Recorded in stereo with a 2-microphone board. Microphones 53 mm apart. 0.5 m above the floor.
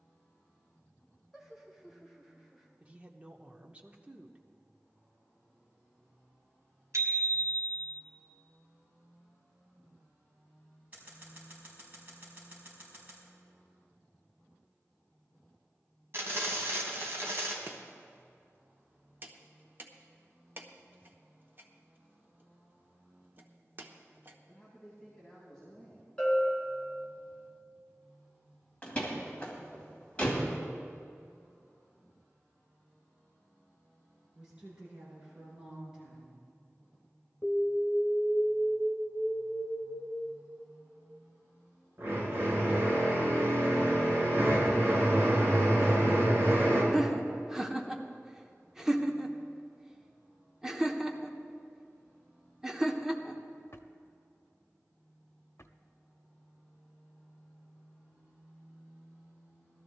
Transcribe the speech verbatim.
But he had no arms or food. But how could they think an owl was annoying? We stood together for a long time.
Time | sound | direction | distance
1.3 | laughter | 5° right (ahead or behind) | 3 m
2.8 | a woman speaking | 25° right (ahead or behind) | 1.0 m
6.9 | a bicycle bell | 65° right (ahead or behind) | 2.5 m
10.9 | scissors | 30° right (ahead or behind) | 4.5 m
16.1 | frying | 45° right (ahead or behind) | 2.5 m
17.7 | chopping | 40° right (ahead or behind) | 1.0 m
24.5 | a man speaking | 10° left (ahead or behind) | 3 m
26.2 | a bell | 20° left (ahead or behind) | 3.5 m
28.8 | a door slam | 25° left (ahead or behind) | 2.5 m
34.4 | a woman speaking | 15° right (ahead or behind) | 6.5 m
37.4 | an alarm | 65° left (ahead or behind) | 1.7 m
42.0 | a drill | 40° right (ahead or behind) | 4.5 m
46.9 | laughter | 10° right (ahead or behind) | 0.8 m
53.7 | a drawer | 55° left (ahead or behind) | 0.6 m